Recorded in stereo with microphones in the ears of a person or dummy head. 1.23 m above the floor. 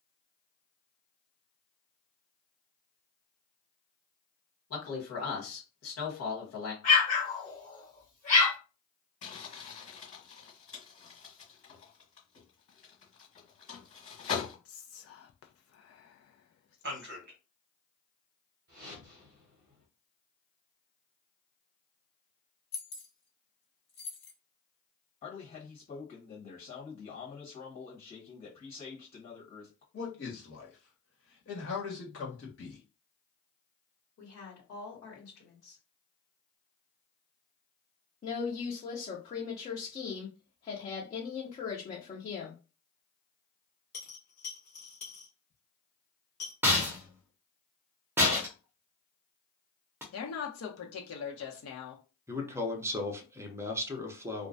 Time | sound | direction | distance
4.7 | a man speaking | 85° left | 1.3 m
6.8 | an explosion | 40° left (ahead or behind) | 1.1 m
9.2 | crumpling | 35° left (ahead or behind) | 1.7 m
14.7 | whispering | 65° left (ahead or behind) | 0.5 m
16.8 | a man speaking | 50° right (ahead or behind) | 0.8 m
18.7 | a whoosh | 45° right (ahead or behind) | 0.9 m
22.7 | keys jangling | 70° left (ahead or behind) | 1.4 m
25.2 | a man speaking | 45° left (ahead or behind) | 1.4 m
29.9 | a man speaking | 65° left (ahead or behind) | 1.2 m
34.2 | a woman speaking | 90° left | 1.1 m
38.2 | a woman speaking | 40° left (ahead or behind) | 0.6 m
43.9 | a dropped coin | 50° left (ahead or behind) | 0.9 m
46.6 | a rattle | 15° right (ahead or behind) | 0.7 m
50.1 | a woman speaking | 80° left | 0.9 m
52.3 | a man speaking | 15° right (ahead or behind) | 0.5 m